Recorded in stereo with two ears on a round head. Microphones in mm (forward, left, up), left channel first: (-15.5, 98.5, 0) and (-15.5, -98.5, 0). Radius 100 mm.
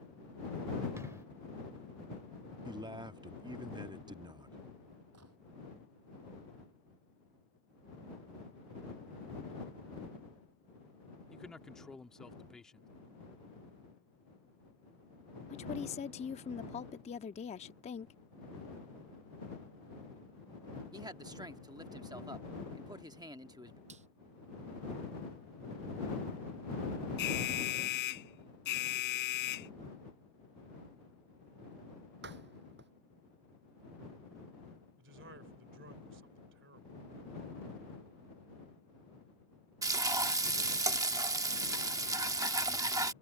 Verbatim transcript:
He laughed, and even then it did not. He could not control himself to patient. Much what he said to you from the pulpit the other day, I should think. He had the strength to lift himself up and put his hand into his... The desire for the drug was something terrible.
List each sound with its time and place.
1.0 s an explosion: 15° right (ahead or behind)
2.6 s a man speaking: 20° right (ahead or behind)
5.1 s a gunshot: 75° right (ahead or behind)
11.3 s a man speaking: 5° left (ahead or behind)
15.5 s a woman speaking: 30° left (ahead or behind)
20.9 s a man speaking: 20° right (ahead or behind)
23.9 s frying: 30° right (ahead or behind)
27.2 s an alarm: 50° left (ahead or behind)
32.2 s a door slam: 55° right (ahead or behind)
35.0 s a man speaking: 60° right (ahead or behind)
39.8 s frying: 15° right (ahead or behind)